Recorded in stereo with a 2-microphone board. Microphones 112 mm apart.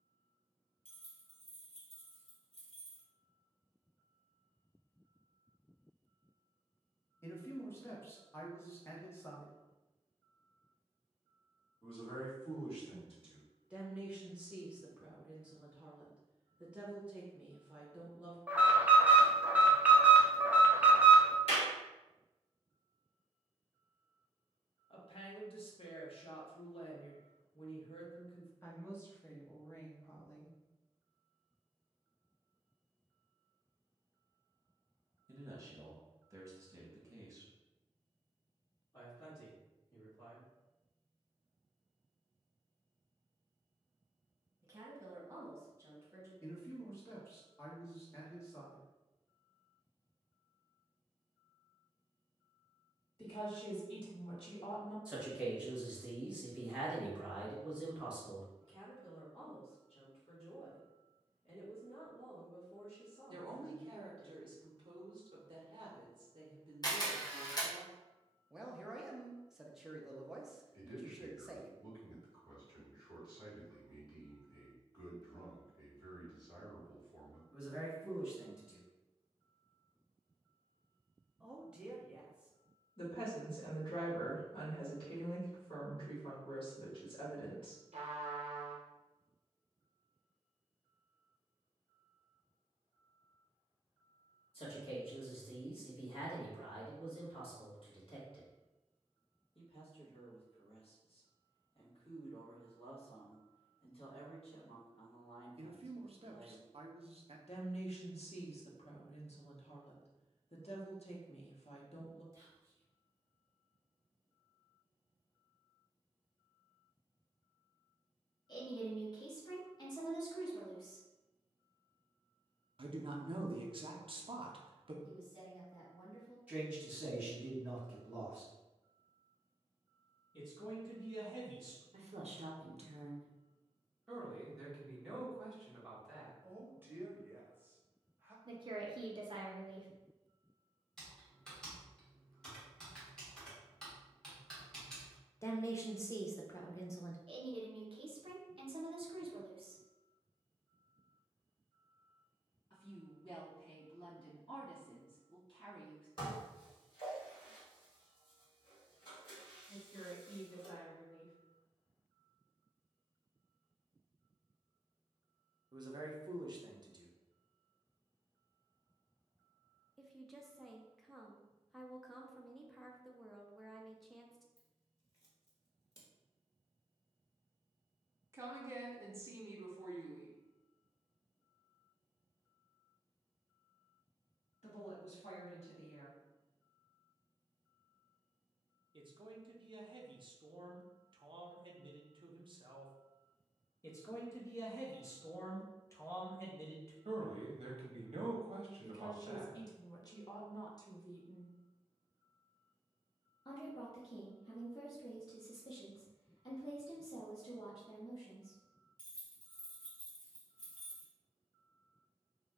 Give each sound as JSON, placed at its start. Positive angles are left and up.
{"t": 0.8, "sound": "keys jangling", "side_deg": 60, "distance_m": 1.0}
{"t": 7.2, "sound": "a man speaking", "side_deg": 20, "distance_m": 0.7}
{"t": 11.8, "sound": "a man speaking", "side_deg": 50, "distance_m": 1.5}
{"t": 13.7, "sound": "a woman speaking", "side_deg": -10, "distance_m": 0.9}
{"t": 18.5, "sound": "an alarm", "side_deg": -15, "distance_m": 0.5}
{"t": 21.5, "sound": "a clap", "side_deg": 60, "distance_m": 1.2}
{"t": 24.9, "sound": "a woman speaking", "side_deg": 55, "distance_m": 0.7}
{"t": 28.6, "sound": "a woman speaking", "side_deg": 20, "distance_m": 0.6}
{"t": 35.3, "sound": "a man speaking", "side_deg": -25, "distance_m": 1.0}
{"t": 38.9, "sound": "a man speaking", "side_deg": 35, "distance_m": 1.3}
{"t": 44.6, "sound": "a woman speaking", "side_deg": -25, "distance_m": 1.0}
{"t": 46.4, "sound": "a man speaking", "side_deg": 25, "distance_m": 1.1}
{"t": 53.2, "sound": "a woman speaking", "side_deg": 45, "distance_m": 1.7}
{"t": 55.0, "sound": "a man speaking", "side_deg": -10, "distance_m": 1.1}
{"t": 58.6, "sound": "a woman speaking", "side_deg": 55, "distance_m": 1.6}
{"t": 63.3, "sound": "a woman speaking", "side_deg": -45, "distance_m": 0.7}
{"t": 66.8, "sound": "a camera shutter", "side_deg": 35, "distance_m": 0.8}
{"t": 68.5, "sound": "a man speaking", "side_deg": -5, "distance_m": 0.6}
{"t": 70.7, "sound": "a man speaking", "side_deg": 35, "distance_m": 1.7}
{"t": 77.5, "sound": "a man speaking", "side_deg": -10, "distance_m": 1.7}
{"t": 81.4, "sound": "a man speaking", "side_deg": -10, "distance_m": 0.6}
{"t": 83.0, "sound": "a woman speaking", "side_deg": 50, "distance_m": 1.3}
{"t": 87.9, "sound": "a trumpet", "side_deg": -75, "distance_m": 0.7}
{"t": 94.5, "sound": "a man speaking", "side_deg": 55, "distance_m": 1.4}
{"t": 99.5, "sound": "a man speaking", "side_deg": 55, "distance_m": 1.2}
{"t": 105.6, "sound": "a man speaking", "side_deg": -60, "distance_m": 0.5}
{"t": 107.5, "sound": "a woman speaking", "side_deg": 65, "distance_m": 0.7}
{"t": 112.3, "sound": "whispering", "side_deg": -30, "distance_m": 0.9}
{"t": 118.5, "sound": "a woman speaking", "side_deg": 40, "distance_m": 0.7}
{"t": 122.8, "sound": "a woman speaking", "side_deg": -50, "distance_m": 0.5}
{"t": 125.0, "sound": "a woman speaking", "side_deg": 45, "distance_m": 1.8}
{"t": 126.5, "sound": "a man speaking", "side_deg": -15, "distance_m": 1.3}
{"t": 130.3, "sound": "a man speaking", "side_deg": 40, "distance_m": 1.7}
{"t": 131.9, "sound": "a woman speaking", "side_deg": -70, "distance_m": 0.6}
{"t": 134.1, "sound": "a man speaking", "side_deg": -5, "distance_m": 1.3}
{"t": 136.4, "sound": "a man speaking", "side_deg": -20, "distance_m": 0.7}
{"t": 138.4, "sound": "a woman speaking", "side_deg": -45, "distance_m": 0.6}
{"t": 141.0, "sound": "typing on a keyboard", "side_deg": 5, "distance_m": 1.1}
{"t": 145.4, "sound": "a woman speaking", "side_deg": 25, "distance_m": 0.5}
{"t": 147.3, "sound": "a woman speaking", "side_deg": -55, "distance_m": 0.6}
{"t": 152.7, "sound": "a woman speaking", "side_deg": 45, "distance_m": 1.8}
{"t": 156.2, "sound": "dishes clattering", "side_deg": 45, "distance_m": 1.6}
{"t": 159.7, "sound": "a woman speaking", "side_deg": 20, "distance_m": 1.2}
{"t": 165.7, "sound": "a man speaking", "side_deg": -40, "distance_m": 0.5}
{"t": 170.0, "sound": "a woman speaking", "side_deg": 0, "distance_m": 0.5}
{"t": 174.6, "sound": "scissors", "side_deg": 30, "distance_m": 0.9}
{"t": 178.3, "sound": "a woman speaking", "side_deg": -25, "distance_m": 0.6}
{"t": 184.6, "sound": "a woman speaking", "side_deg": 75, "distance_m": 1.1}
{"t": 188.9, "sound": "a man speaking", "side_deg": -45, "distance_m": 0.5}
{"t": 193.8, "sound": "a man speaking", "side_deg": 25, "distance_m": 0.8}
{"t": 197.1, "sound": "a man speaking", "side_deg": -70, "distance_m": 0.8}
{"t": 198.8, "sound": "a woman speaking", "side_deg": 35, "distance_m": 0.6}
{"t": 203.4, "sound": "a woman speaking", "side_deg": 40, "distance_m": 0.7}
{"t": 209.0, "sound": "keys jangling", "side_deg": 5, "distance_m": 1.5}